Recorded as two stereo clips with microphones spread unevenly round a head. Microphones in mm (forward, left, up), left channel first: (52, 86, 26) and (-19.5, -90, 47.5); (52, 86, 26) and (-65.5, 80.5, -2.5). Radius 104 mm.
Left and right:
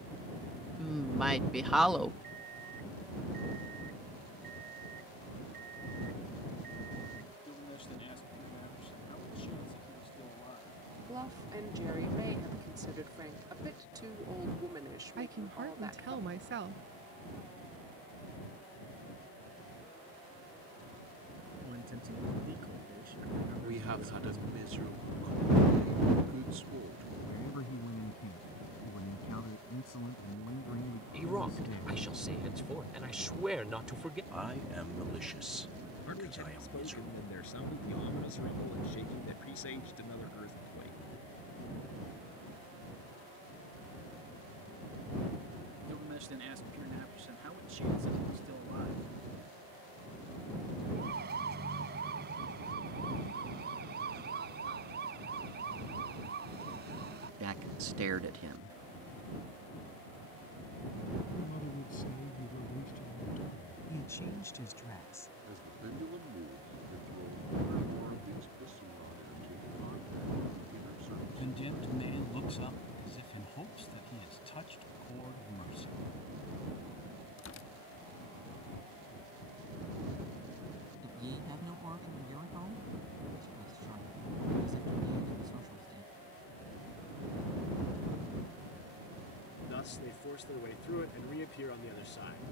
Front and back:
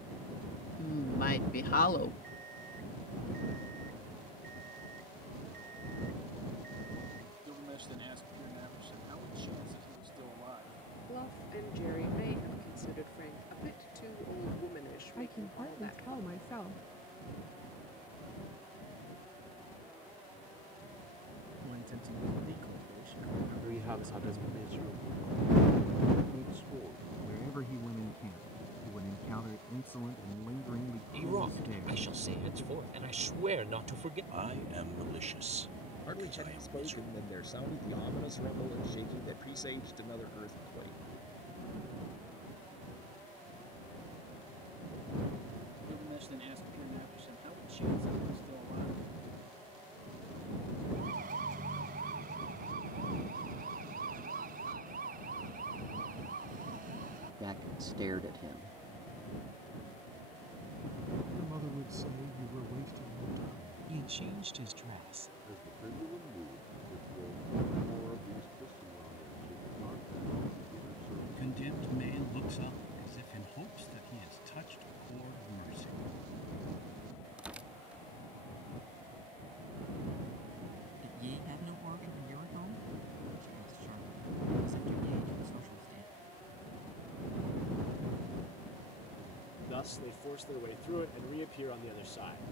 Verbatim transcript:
Might be hollow. Bluff and Jerry may have considered Frank a bit too old womanish. I can hardly tell myself. One attempting decultivation. We have had as miserable. It swore wherever he went in camp, he would encounter insolent and lingeringly cruel stares. I shall say henceforth, and I swear not to forget. I am malicious. Hardly had he spoken, then there sounded the ominous rumble and shaking that presaged another earthquake. Gilgamesh then asked Pure Nafishan how it chance that he was still alive. Dakin stared at him. Your mother would say you were wasting your time. He had changed his dress. As the pendulum moved, it flowed more and more of these crystalline into the contact of the inner circle. Condemned man looks up as if in hopes that he has touched a chord of mercy. Did ye have no order in your home? Asked Charlotte, as if he gave him a social step. Thus, they force their way through it and reappear on the other side.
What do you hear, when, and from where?
0.8 s a woman speaking: 20° right
2.2 s an alarm clock: 160° right
7.5 s a man speaking: 135° left
11.0 s a woman speaking: 40° right
15.2 s a woman speaking: 80° right
21.6 s a man speaking: 160° right
23.6 s a man speaking: 95° right
27.2 s a man speaking: 75° left
31.1 s a man speaking: 160° left
34.3 s a man speaking: 160° left
36.1 s a man speaking: 60° left
45.9 s a man speaking: 130° right
51.0 s a siren: 155° right
57.4 s a man speaking: 110° right
61.3 s a man speaking: 120° left
63.9 s a woman speaking: 145° left
65.4 s a man speaking: 90° right
71.3 s a man speaking: 5° left
77.4 s tearing paper: 95° left
81.0 s a man speaking: 175° left
89.7 s a man speaking: 40° left